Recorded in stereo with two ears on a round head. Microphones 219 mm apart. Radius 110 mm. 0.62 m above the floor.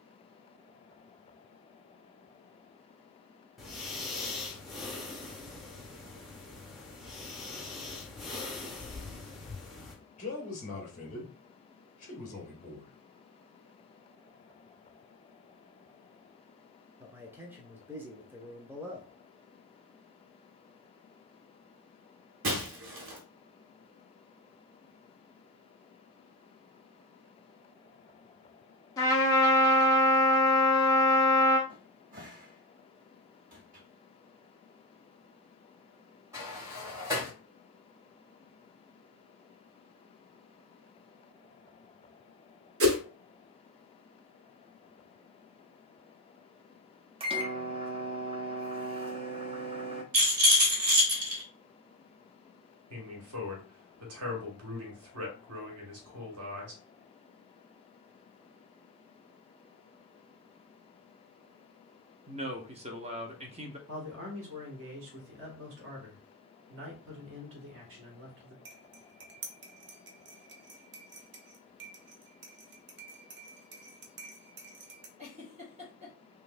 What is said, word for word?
Joe was not offended. She was only bored. But my attention was busy with the room below. He leaned forward, a terrible brooding threat growing in his cold eyes. No, he said aloud, and came back. While the armies were engaged with the utmost ardor, night put an end to the action and left the...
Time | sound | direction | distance
3.6 | breathing | centre (ahead or behind) | 1.0 m
10.2 | a man speaking | 35° left (ahead or behind) | 1.9 m
17.0 | a man speaking | 10° right (ahead or behind) | 0.6 m
22.4 | breaking glass | 55° right (ahead or behind) | 1.0 m
29.0 | a trumpet | 15° left (ahead or behind) | 0.8 m
31.7 | a cupboard door | 35° right (ahead or behind) | 1.1 m
36.3 | a sliding door | 10° right (ahead or behind) | 2.0 m
42.8 | a whoosh | 60° right (ahead or behind) | 0.7 m
47.2 | a microwave | 25° right (ahead or behind) | 0.6 m
50.1 | a rattle | 65° right (ahead or behind) | 1.4 m
52.9 | a man speaking | 65° right (ahead or behind) | 1.4 m
62.3 | a man speaking | 25° right (ahead or behind) | 0.6 m
63.9 | a man speaking | 55° right (ahead or behind) | 1.5 m
68.7 | cutlery clinking | 45° right (ahead or behind) | 0.7 m
75.2 | a giggle | 30° right (ahead or behind) | 1.7 m